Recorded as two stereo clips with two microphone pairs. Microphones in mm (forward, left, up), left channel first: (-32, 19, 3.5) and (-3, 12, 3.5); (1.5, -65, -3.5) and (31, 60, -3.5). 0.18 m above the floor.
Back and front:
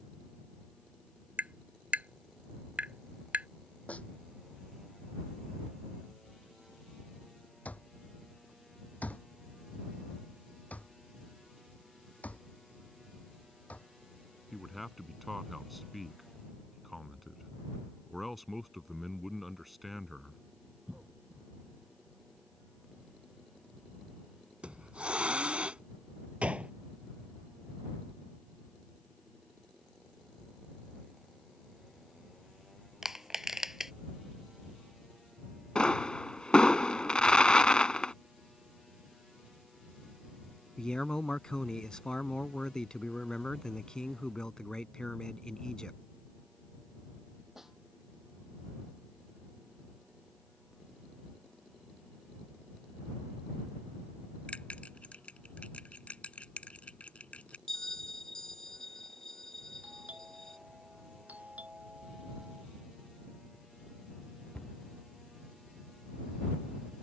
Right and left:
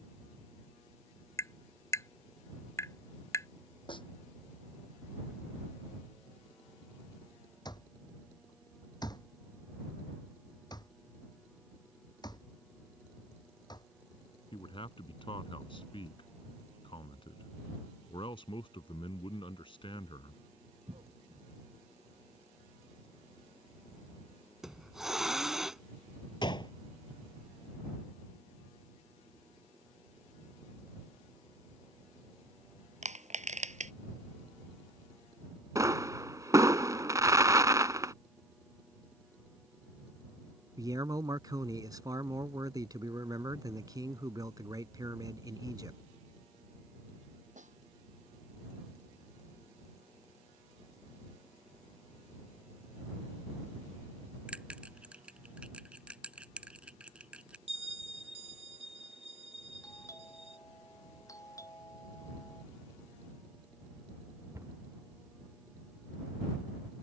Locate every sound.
1.4 s tapping: 40° right
3.9 s a snare drum: 155° right
7.7 s an alarm clock: 160° right
14.5 s a man speaking: 100° right
20.9 s a cough: 35° left
24.6 s a hiss: 10° right
26.4 s a gunshot: 50° right
33.0 s crushing: 65° left
35.8 s a pop: 130° left
40.8 s a man speaking: 120° left
47.6 s a snare drum: 65° left
54.5 s a bell: 155° left
57.7 s a bell: 95° left
59.8 s a doorbell: 40° right
64.5 s a cupboard door: 140° left